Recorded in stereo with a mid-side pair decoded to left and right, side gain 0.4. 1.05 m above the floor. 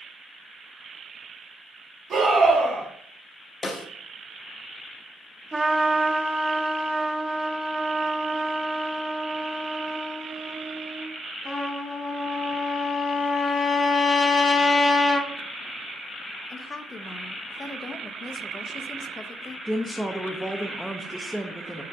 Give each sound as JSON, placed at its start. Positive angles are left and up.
{"t": 2.1, "sound": "a scream", "azimuth_deg": -55, "distance_m": 2.5}
{"t": 3.6, "sound": "a snare drum", "azimuth_deg": 45, "distance_m": 0.9}
{"t": 5.5, "sound": "a trumpet", "azimuth_deg": -25, "distance_m": 0.7}
{"t": 11.4, "sound": "a trumpet", "azimuth_deg": 35, "distance_m": 0.9}
{"t": 16.5, "sound": "a woman speaking", "azimuth_deg": 45, "distance_m": 0.5}
{"t": 19.7, "sound": "a woman speaking", "azimuth_deg": -5, "distance_m": 0.6}